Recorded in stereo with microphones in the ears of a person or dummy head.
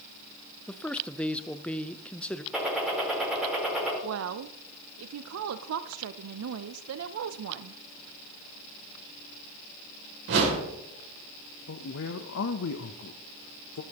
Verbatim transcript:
The first of these will be considered... Well, if you call a clock striking a noise, then it was one. But where are we, Uncle?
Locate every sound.
0.7 s a man speaking: 5° left (ahead or behind), 0.6 m
2.5 s a gunshot: 5° right (ahead or behind), 4 m
4.0 s a woman speaking: 80° right, 0.5 m
10.3 s a whoosh: 65° right (ahead or behind), 2.5 m
11.7 s a man speaking: 70° left (ahead or behind), 0.7 m